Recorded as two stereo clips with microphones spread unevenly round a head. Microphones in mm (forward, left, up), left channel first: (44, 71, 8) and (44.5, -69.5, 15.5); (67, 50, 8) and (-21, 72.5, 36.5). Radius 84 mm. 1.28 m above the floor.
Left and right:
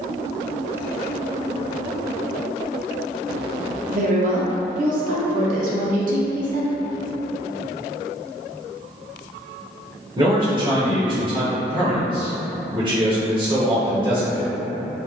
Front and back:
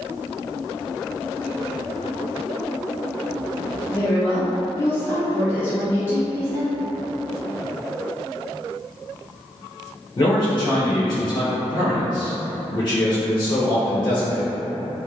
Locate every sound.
3.9 s a woman speaking: 70° right, 0.6 m
10.2 s a man speaking: 30° right, 0.7 m